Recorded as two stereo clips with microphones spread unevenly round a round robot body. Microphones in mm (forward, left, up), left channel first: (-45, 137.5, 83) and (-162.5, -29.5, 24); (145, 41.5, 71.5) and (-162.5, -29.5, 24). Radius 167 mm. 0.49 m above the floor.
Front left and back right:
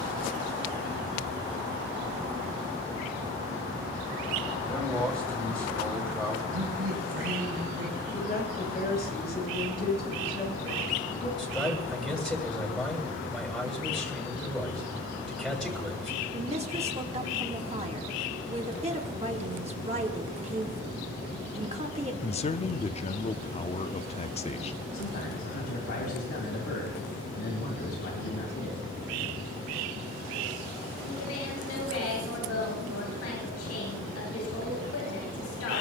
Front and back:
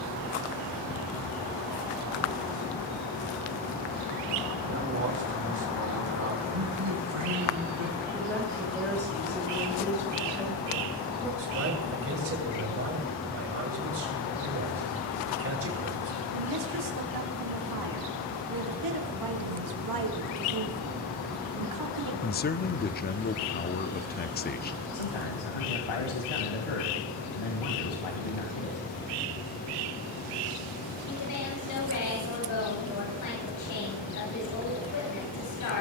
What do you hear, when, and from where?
4.6 s a man speaking: 145° left, 3.5 m
6.5 s a man speaking: 130° right, 6 m
8.1 s a woman speaking: 100° left, 10 m
11.4 s a man speaking: 145° left, 8 m
16.3 s a woman speaking: straight behind, 4 m
22.2 s a man speaking: 5° left, 0.8 m
24.9 s a man speaking: 10° left, 3 m
31.1 s a woman speaking: 50° left, 10 m